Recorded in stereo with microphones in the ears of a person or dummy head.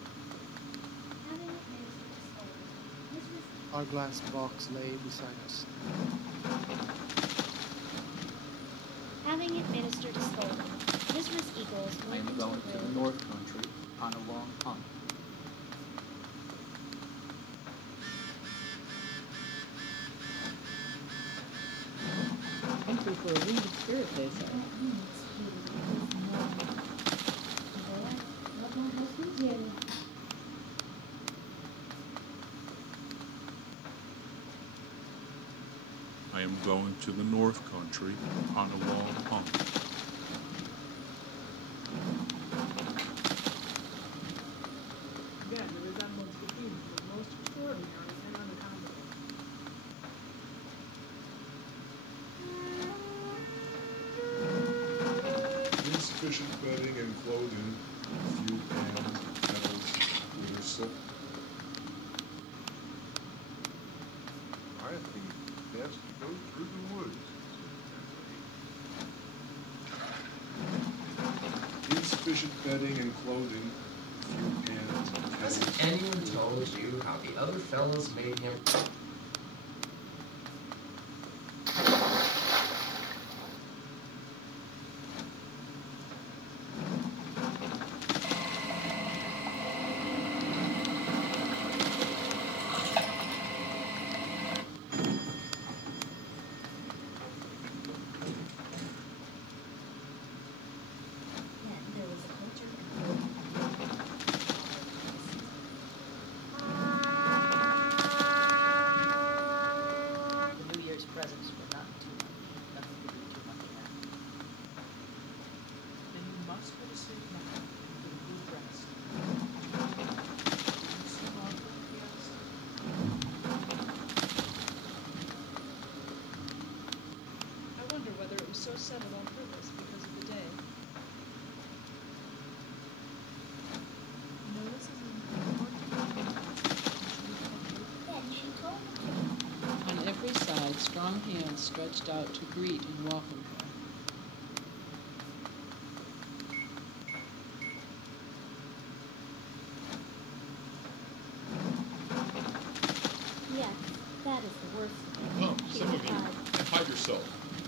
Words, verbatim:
Our glass box lay beside us. Having administered a skull, Mistress Eagles went I am going to the North Country on a long hunt. Country for a wounded spirit, they say. I am going to the North Country on a long hunt. Again, the resemblance between them was most extraordinary and unaccountable. Insufficient bedding and clothing, few pans, kettles, winter silk. I think best to go through the woods. Insufficient bedding and clothing, few pans, kettles. Has anyone told you how the other fellows made him? So settled on purpose because of the day. Notice is important. Then she told the king. On every side, strong hands stretched out to greet and welcome her. Yes, that is the worst of it. Come, sit with me and hide yourself.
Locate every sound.
1.2 s a woman speaking: 25° right (ahead or behind), 4.5 m
3.7 s a man speaking: 20° right (ahead or behind), 0.5 m
9.2 s a woman speaking: 40° right (ahead or behind), 1.5 m
12.1 s a man speaking: 25° left (ahead or behind), 1.6 m
17.9 s a phone buzzing: 50° right (ahead or behind), 1.6 m
22.7 s a man speaking: 40° right (ahead or behind), 0.6 m
24.3 s a woman speaking: 55° right (ahead or behind), 3 m
29.9 s a snare drum: 60° left (ahead or behind), 1.3 m
36.3 s a man speaking: 75° right (ahead or behind), 0.6 m
43.0 s hammering: 40° right (ahead or behind), 6 m
45.4 s a woman speaking: 45° left (ahead or behind), 1.6 m
52.4 s a flute: 30° right (ahead or behind), 3 m
55.8 s a man speaking: 60° right (ahead or behind), 5 m
59.9 s a rattle: 15° right (ahead or behind), 7 m
64.8 s a man speaking: 10° right (ahead or behind), 2.5 m
69.8 s a splash: 60° right (ahead or behind), 4 m
71.9 s a man speaking: 15° right (ahead or behind), 3.5 m
75.4 s a woman speaking: 50° right (ahead or behind), 6 m
78.7 s a door slam: 60° right (ahead or behind), 0.7 m
81.7 s a splash: 15° right (ahead or behind), 1.5 m
88.2 s a drill: 10° right (ahead or behind), 7.5 m
94.9 s a sliding door: 45° right (ahead or behind), 0.9 m
101.6 s a woman speaking: 50° right (ahead or behind), 8 m
106.5 s a trumpet: 15° right (ahead or behind), 3.5 m
110.6 s a man speaking: 20° right (ahead or behind), 1.9 m
116.1 s a woman speaking: 25° left (ahead or behind), 2 m
123.0 s breathing: 20° right (ahead or behind), 5 m
127.8 s a woman speaking: 35° left (ahead or behind), 1.4 m
134.4 s a woman speaking: 15° left (ahead or behind), 1.2 m
138.1 s a woman speaking: 10° right (ahead or behind), 6.5 m
139.8 s a woman speaking: 35° right (ahead or behind), 1.1 m
146.5 s a microwave: 45° right (ahead or behind), 4 m
153.5 s a woman speaking: 35° right (ahead or behind), 0.9 m
155.4 s a man speaking: 40° right (ahead or behind), 1.5 m